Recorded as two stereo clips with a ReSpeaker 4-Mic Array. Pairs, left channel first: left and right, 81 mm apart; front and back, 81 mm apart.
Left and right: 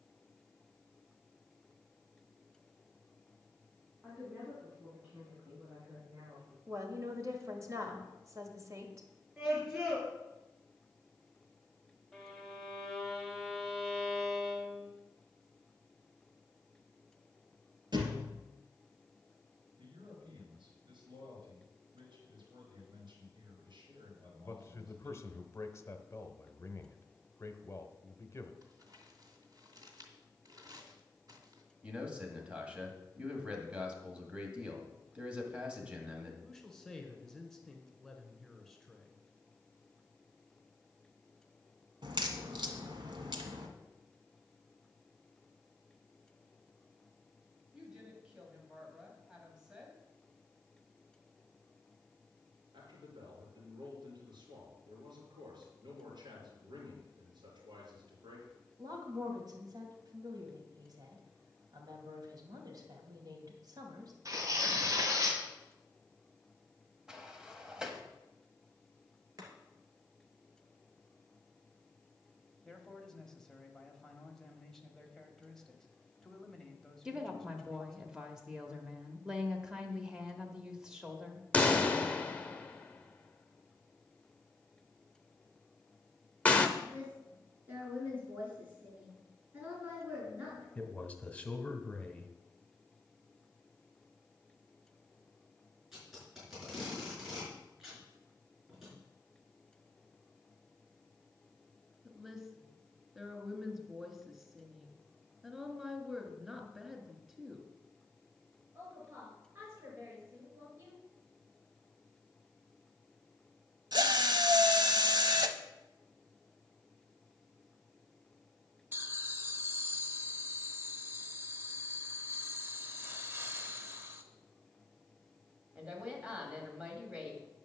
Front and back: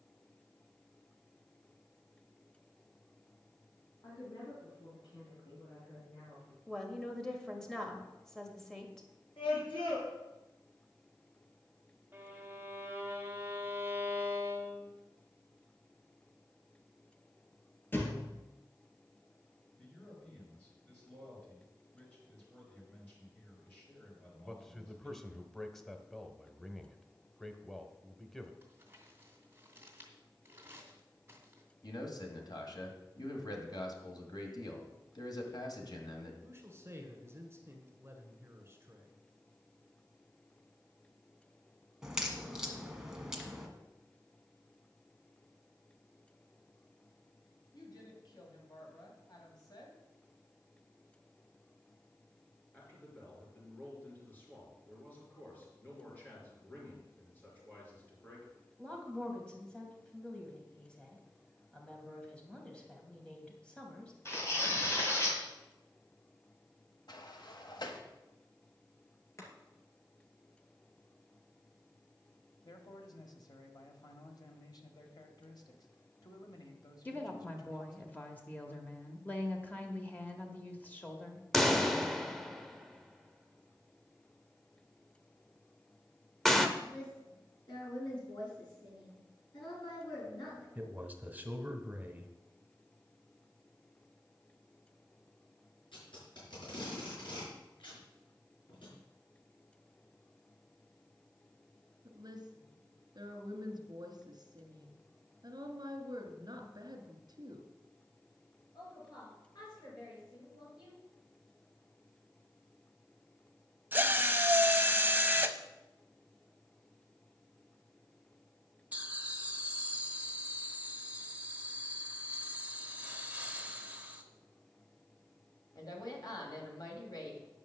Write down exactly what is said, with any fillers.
I could never perform mechanically what I've done now. Well, you know the difference now, says the saint. But to the person who breaks that bell by ringing it, great wealth will be given. You know, said Natasha, you have read the Gospels a great deal. There is a passage in them that... Who shall say that his instinct led him here astray? You didn't kill him, Barbara, Adam said. After the bell had been rolled into the swamp, there was, of course, no more chance of ringing it in such wise as to break it. Locke Morganson sat familiarly in his head. A member of his mother's family named Summers. Therefore, it is necessary, by a final examination of their characteristics, to eliminate those... Give it up, my boy, advised the elder man, laying a kindly hand on the youth's shoulder. Listen, there are women's voices singing, and on my word, not... It was the silver gray. Listen, there are women's voices singing, and on my word, not badly, too. Oh, Papa, ask her very soon, won't you? And I went on at a mighty rate.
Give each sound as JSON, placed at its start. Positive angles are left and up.
{"t": 4.0, "sound": "a woman speaking", "azimuth_deg": 0, "distance_m": 3.0}
{"t": 6.7, "sound": "a woman speaking", "azimuth_deg": -80, "distance_m": 1.8}
{"t": 9.4, "sound": "a scream", "azimuth_deg": -5, "distance_m": 5.0}
{"t": 12.1, "sound": "a violin", "azimuth_deg": 175, "distance_m": 1.4}
{"t": 17.9, "sound": "a thud", "azimuth_deg": -65, "distance_m": 2.5}
{"t": 19.8, "sound": "a man speaking", "azimuth_deg": -70, "distance_m": 4.5}
{"t": 24.4, "sound": "a man speaking", "azimuth_deg": 85, "distance_m": 1.0}
{"t": 28.6, "sound": "crumpling", "azimuth_deg": -115, "distance_m": 2.5}
{"t": 31.8, "sound": "a man speaking", "azimuth_deg": -15, "distance_m": 2.0}
{"t": 36.4, "sound": "a man speaking", "azimuth_deg": 170, "distance_m": 1.7}
{"t": 42.0, "sound": "a crack", "azimuth_deg": -95, "distance_m": 1.4}
{"t": 47.7, "sound": "a woman speaking", "azimuth_deg": -10, "distance_m": 2.5}
{"t": 52.7, "sound": "a man speaking", "azimuth_deg": -65, "distance_m": 4.0}
{"t": 58.8, "sound": "a woman speaking", "azimuth_deg": -75, "distance_m": 2.5}
{"t": 64.2, "sound": "tearing paper", "azimuth_deg": -50, "distance_m": 2.5}
{"t": 67.1, "sound": "a sliding door", "azimuth_deg": -10, "distance_m": 1.3}
{"t": 69.4, "sound": "chopping", "azimuth_deg": -50, "distance_m": 2.5}
{"t": 72.7, "sound": "a man speaking", "azimuth_deg": 10, "distance_m": 1.6}
{"t": 77.0, "sound": "a woman speaking", "azimuth_deg": -20, "distance_m": 1.4}
{"t": 81.5, "sound": "a pop", "azimuth_deg": 80, "distance_m": 0.9}
{"t": 86.8, "sound": "a woman speaking", "azimuth_deg": -20, "distance_m": 5.0}
{"t": 90.8, "sound": "a man speaking", "azimuth_deg": 140, "distance_m": 1.1}
{"t": 95.9, "sound": "tape being pulled", "azimuth_deg": -5, "distance_m": 5.0}
{"t": 102.0, "sound": "a woman speaking", "azimuth_deg": -170, "distance_m": 1.8}
{"t": 108.7, "sound": "a woman speaking", "azimuth_deg": -25, "distance_m": 5.0}
{"t": 113.9, "sound": "a drill", "azimuth_deg": -115, "distance_m": 0.6}
{"t": 118.9, "sound": "laughter", "azimuth_deg": -125, "distance_m": 1.1}
{"t": 125.8, "sound": "a woman speaking", "azimuth_deg": -15, "distance_m": 2.5}